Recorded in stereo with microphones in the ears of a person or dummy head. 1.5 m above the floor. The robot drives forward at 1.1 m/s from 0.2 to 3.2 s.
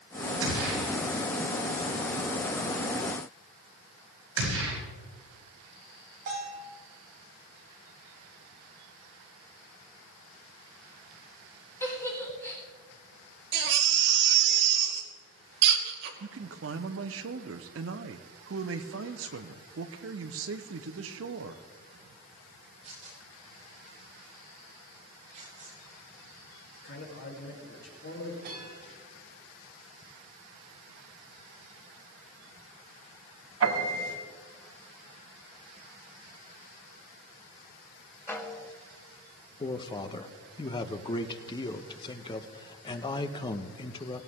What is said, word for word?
You can climb on my shoulders, and I, who am a fine swimmer, will carry you safely to the shore. Poor Father, you have a great deal to think of, and I come interrupt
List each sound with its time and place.
0.4 s a gunshot: 85° right, 8.5 m; by 4.8 s 70° right (ahead or behind), 9 m
6.3 s a bell: 35° right (ahead or behind), 4.5 m
11.8 s a giggle: 20° left (ahead or behind), 4.5 m
13.5 s a baby crying: 70° right (ahead or behind), 2 m
16.2 s a man speaking: 65° right (ahead or behind), 1.0 m
22.8 s tearing paper: 25° right (ahead or behind), 6 m
26.8 s a man speaking: 70° left (ahead or behind), 3.5 m
28.4 s a bell: 45° right (ahead or behind), 6.5 m
33.6 s a piano: 70° right (ahead or behind), 2.5 m
38.3 s a snare drum: 20° left (ahead or behind), 1.2 m
39.6 s a man speaking: 20° left (ahead or behind), 1.0 m